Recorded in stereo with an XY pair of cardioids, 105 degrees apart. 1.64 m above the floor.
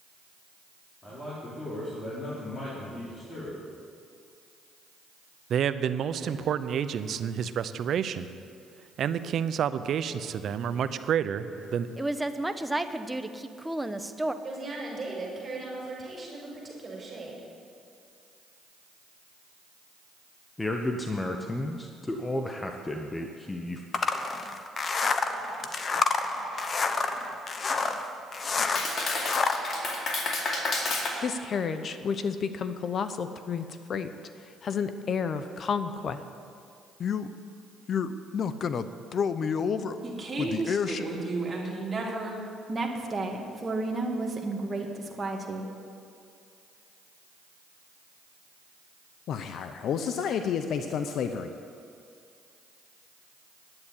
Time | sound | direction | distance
1.0 | a man speaking | 15° left | 4.5 m
5.5 | a man speaking | 55° right | 0.7 m
12.0 | a woman speaking | 5° right | 0.9 m
14.4 | a woman speaking | 25° right | 5.5 m
20.6 | a man speaking | 15° left | 0.9 m
23.9 | a zipper | 40° left | 1.0 m
28.8 | a clap | 50° left | 2.5 m
31.2 | a woman speaking | 50° left | 0.8 m
37.0 | a man speaking | 50° left | 0.7 m
40.0 | a woman speaking | 25° right | 4 m
42.7 | a woman speaking | 25° right | 2 m
49.3 | a man speaking | 65° left | 0.7 m